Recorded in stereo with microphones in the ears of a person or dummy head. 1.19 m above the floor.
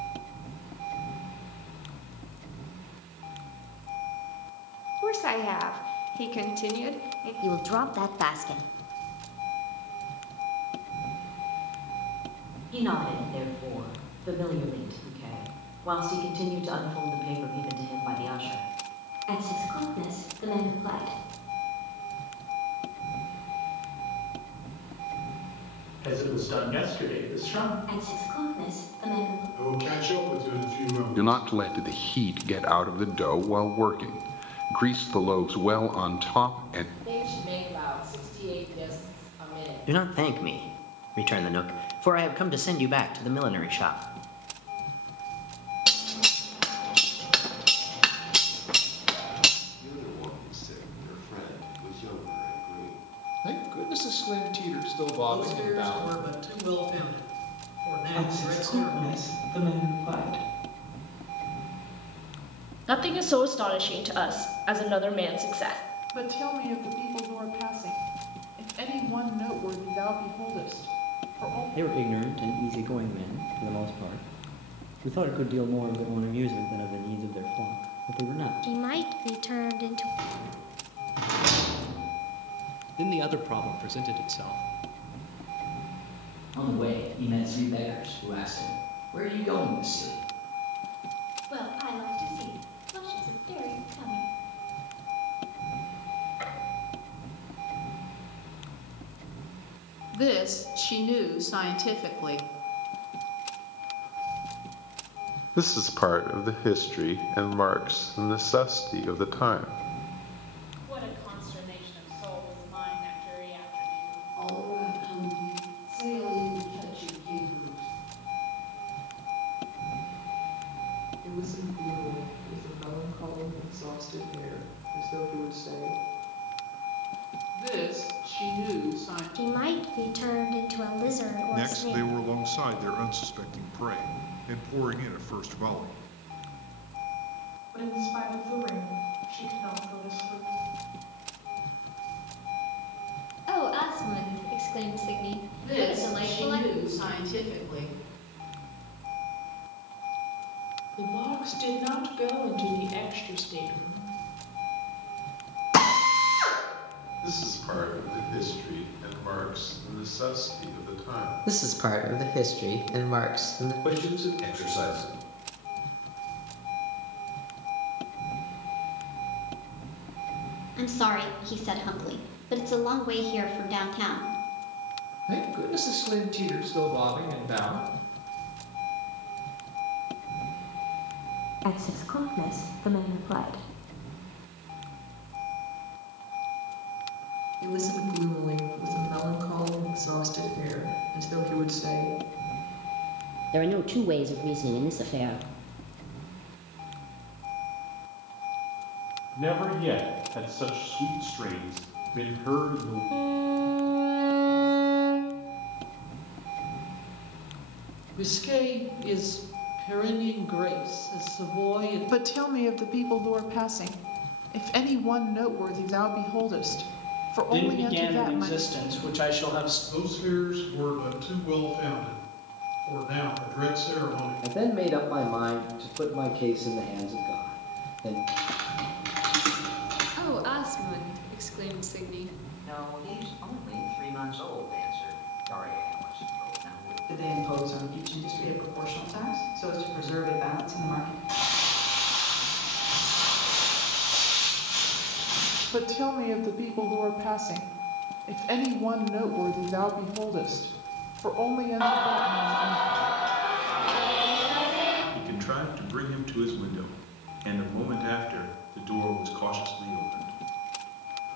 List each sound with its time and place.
5.0 s a woman speaking: 20° left (ahead or behind), 1.4 m; by 7.3 s 75° left (ahead or behind), 1.5 m
7.4 s a woman speaking: 65° left (ahead or behind), 1.0 m
12.7 s a woman speaking: 10° right (ahead or behind), 3 m
19.3 s a woman speaking: 40° left (ahead or behind), 3.5 m
26.0 s a man speaking: 50° left (ahead or behind), 7.5 m
27.9 s a woman speaking: 55° left (ahead or behind), 5.5 m
29.6 s a man speaking: 70° left (ahead or behind), 4 m
31.2 s a man speaking: 5° left (ahead or behind), 0.6 m
37.0 s a woman speaking: 30° right (ahead or behind), 2.5 m
39.9 s a man speaking: 35° left (ahead or behind), 0.8 m
45.9 s scissors: centre (ahead or behind), 0.6 m
49.8 s a man speaking: 55° left (ahead or behind), 4.5 m
53.4 s a man speaking: 35° left (ahead or behind), 1.7 m
55.3 s a man speaking: 85° right, 4 m
58.1 s a woman speaking: 5° left (ahead or behind), 6 m
62.9 s a woman speaking: centre (ahead or behind), 1.7 m
66.1 s a woman speaking: 5° right (ahead or behind), 2.5 m
71.8 s a man speaking: 35° right (ahead or behind), 0.8 m
78.6 s a woman speaking: 60° left (ahead or behind), 0.9 m
80.2 s a rattle: 60° right (ahead or behind), 2.5 m
83.0 s a man speaking: 35° right (ahead or behind), 0.5 m
86.5 s a man speaking: 80° left, 3.5 m
91.5 s a woman speaking: 30° left (ahead or behind), 4.5 m
96.4 s a gunshot: 20° left (ahead or behind), 7.5 m
100.1 s a woman speaking: 80° left, 1.6 m
105.6 s a man speaking: 10° left (ahead or behind), 0.6 m
110.9 s a woman speaking: 15° left (ahead or behind), 6 m
114.4 s a woman speaking: 20° left (ahead or behind), 4.5 m
121.2 s a woman speaking: 25° right (ahead or behind), 2.5 m
127.5 s a woman speaking: 15° left (ahead or behind), 3 m
129.3 s a woman speaking: 75° left (ahead or behind), 2.0 m
131.5 s a man speaking: 70° right (ahead or behind), 0.9 m
137.7 s a woman speaking: 85° left, 7 m
143.5 s a woman speaking: 40° left (ahead or behind), 2 m
145.6 s a woman speaking: 40° left (ahead or behind), 8 m
151.0 s a woman speaking: 55° left (ahead or behind), 3.5 m
155.7 s a drill: 45° left (ahead or behind), 2.5 m
157.2 s a man speaking: 85° left, 5 m
161.5 s a man speaking: 15° right (ahead or behind), 0.7 m
163.8 s a man speaking: 40° left (ahead or behind), 3.5 m
170.8 s a woman speaking: 40° left (ahead or behind), 1.9 m
175.3 s a man speaking: 55° right (ahead or behind), 1.7 m
181.6 s a woman speaking: 75° left (ahead or behind), 0.9 m
187.6 s a woman speaking: 85° right, 4 m
193.5 s a woman speaking: 35° right (ahead or behind), 0.6 m
199.3 s a man speaking: centre (ahead or behind), 1.5 m
203.1 s a violin: 25° right (ahead or behind), 0.6 m
208.2 s a man speaking: 70° left (ahead or behind), 2.5 m
212.1 s a woman speaking: 80° left, 1.2 m
217.5 s a man speaking: 30° left (ahead or behind), 3 m
219.9 s a man speaking: 80° left, 7.5 m
224.4 s a man speaking: 10° left (ahead or behind), 1.4 m
228.3 s typing on a keyboard: 60° right (ahead or behind), 1.5 m
230.2 s a woman speaking: 65° right (ahead or behind), 1.6 m
232.6 s a man speaking: 5° left (ahead or behind), 3.5 m
237.1 s a man speaking: 85° left, 6 m
241.3 s crumpling: 30° left (ahead or behind), 4.5 m
245.7 s a woman speaking: 20° right (ahead or behind), 1.0 m
251.8 s singing: centre (ahead or behind), 4 m
255.1 s a man speaking: 75° right (ahead or behind), 2.5 m